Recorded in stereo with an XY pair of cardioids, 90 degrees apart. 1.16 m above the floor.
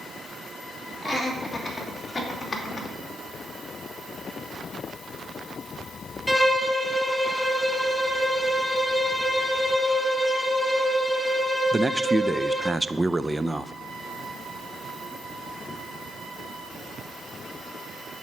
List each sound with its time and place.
1.0 s laughter: 10° left, 3 m; by 2.9 s 30° left, 3 m
6.3 s a violin: 5° left, 1.3 m
11.7 s a man speaking: 15° right, 0.5 m